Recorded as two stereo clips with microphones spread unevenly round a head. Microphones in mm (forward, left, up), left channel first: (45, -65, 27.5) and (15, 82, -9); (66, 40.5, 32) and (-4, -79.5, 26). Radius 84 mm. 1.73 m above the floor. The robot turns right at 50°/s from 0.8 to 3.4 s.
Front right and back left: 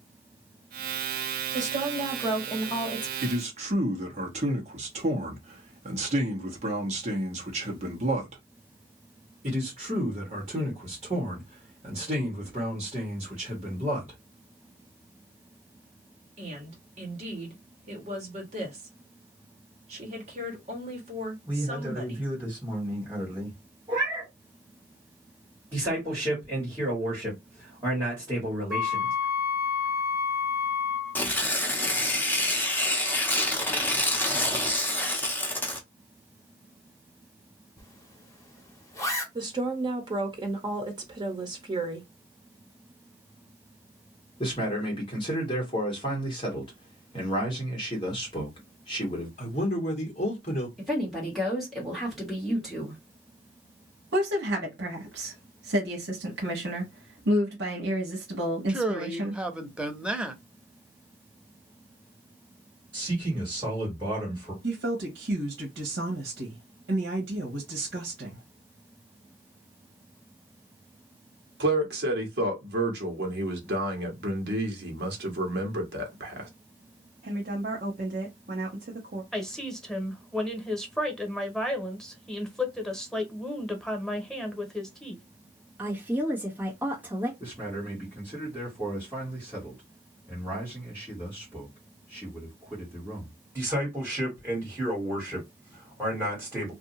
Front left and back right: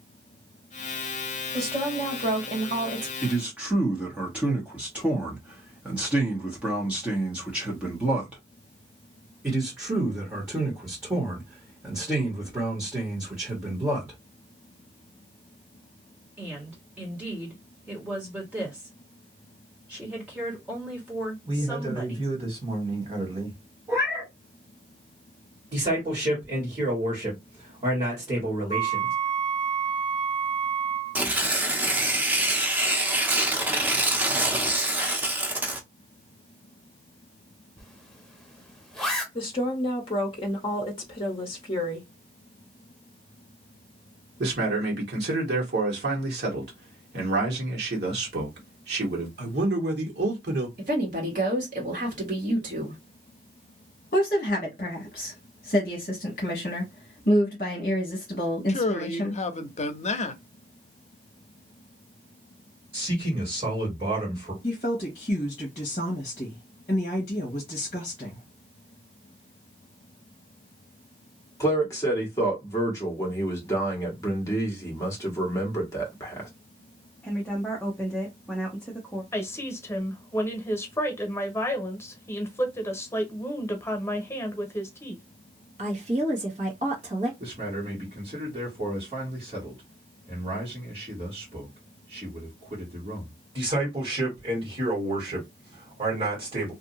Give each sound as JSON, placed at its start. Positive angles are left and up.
{"t": 1.5, "sound": "a woman speaking", "azimuth_deg": 150, "distance_m": 1.7}
{"t": 3.2, "sound": "a man speaking", "azimuth_deg": 150, "distance_m": 1.1}
{"t": 9.4, "sound": "a man speaking", "azimuth_deg": 165, "distance_m": 1.4}
{"t": 16.4, "sound": "a woman speaking", "azimuth_deg": 160, "distance_m": 1.4}
{"t": 21.5, "sound": "a man speaking", "azimuth_deg": -175, "distance_m": 2.0}
{"t": 23.9, "sound": "a cat meowing", "azimuth_deg": 170, "distance_m": 1.4}
{"t": 25.7, "sound": "a man speaking", "azimuth_deg": 175, "distance_m": 1.7}
{"t": 28.7, "sound": "a flute", "azimuth_deg": -170, "distance_m": 2.0}
{"t": 31.1, "sound": "tearing paper", "azimuth_deg": -45, "distance_m": 0.6}
{"t": 37.8, "sound": "a zipper", "azimuth_deg": -25, "distance_m": 0.8}
{"t": 39.4, "sound": "a woman speaking", "azimuth_deg": 35, "distance_m": 0.6}
{"t": 44.4, "sound": "a man speaking", "azimuth_deg": -130, "distance_m": 1.4}
{"t": 49.4, "sound": "a man speaking", "azimuth_deg": -130, "distance_m": 1.4}
{"t": 50.8, "sound": "a woman speaking", "azimuth_deg": -165, "distance_m": 1.6}
{"t": 54.1, "sound": "a woman speaking", "azimuth_deg": 100, "distance_m": 1.0}
{"t": 58.7, "sound": "a man speaking", "azimuth_deg": 20, "distance_m": 0.6}
{"t": 62.9, "sound": "a man speaking", "azimuth_deg": 180, "distance_m": 1.9}
{"t": 64.6, "sound": "a woman speaking", "azimuth_deg": 105, "distance_m": 1.1}
{"t": 71.6, "sound": "a man speaking", "azimuth_deg": 135, "distance_m": 1.2}
{"t": 77.2, "sound": "a woman speaking", "azimuth_deg": 145, "distance_m": 0.6}
{"t": 79.3, "sound": "a woman speaking", "azimuth_deg": -5, "distance_m": 0.9}
{"t": 85.8, "sound": "a woman speaking", "azimuth_deg": -175, "distance_m": 1.3}
{"t": 87.4, "sound": "a man speaking", "azimuth_deg": -175, "distance_m": 1.7}
{"t": 93.5, "sound": "a man speaking", "azimuth_deg": 180, "distance_m": 1.8}